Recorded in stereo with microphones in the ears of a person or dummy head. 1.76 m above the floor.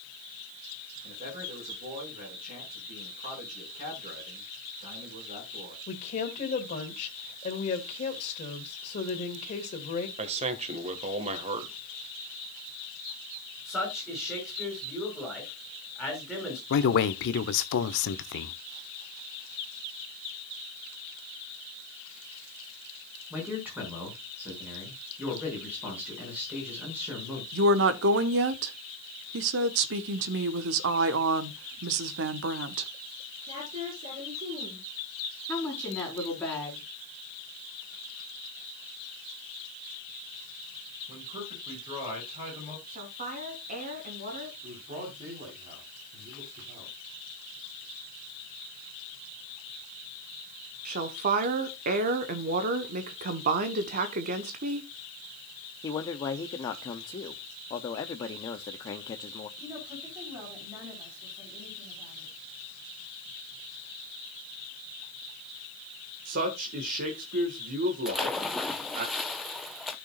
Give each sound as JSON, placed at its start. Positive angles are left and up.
{"t": 1.0, "sound": "a man speaking", "side_deg": -40, "distance_m": 6.0}
{"t": 5.9, "sound": "a woman speaking", "side_deg": 50, "distance_m": 2.5}
{"t": 10.2, "sound": "a man speaking", "side_deg": -35, "distance_m": 1.6}
{"t": 13.7, "sound": "a man speaking", "side_deg": -5, "distance_m": 8.0}
{"t": 16.7, "sound": "a man speaking", "side_deg": 60, "distance_m": 1.0}
{"t": 23.3, "sound": "a man speaking", "side_deg": -10, "distance_m": 6.0}
{"t": 27.5, "sound": "a woman speaking", "side_deg": -70, "distance_m": 1.2}
{"t": 33.4, "sound": "a woman speaking", "side_deg": -35, "distance_m": 6.0}
{"t": 35.5, "sound": "a woman speaking", "side_deg": 5, "distance_m": 4.5}
{"t": 41.1, "sound": "a man speaking", "side_deg": -25, "distance_m": 8.5}
{"t": 42.9, "sound": "a woman speaking", "side_deg": -45, "distance_m": 3.5}
{"t": 44.6, "sound": "a man speaking", "side_deg": -40, "distance_m": 4.0}
{"t": 50.9, "sound": "a woman speaking", "side_deg": -50, "distance_m": 1.1}
{"t": 55.8, "sound": "a man speaking", "side_deg": 20, "distance_m": 0.5}
{"t": 59.6, "sound": "a woman speaking", "side_deg": -20, "distance_m": 4.0}
{"t": 66.2, "sound": "a man speaking", "side_deg": -55, "distance_m": 1.7}
{"t": 68.0, "sound": "a splash", "side_deg": 0, "distance_m": 0.8}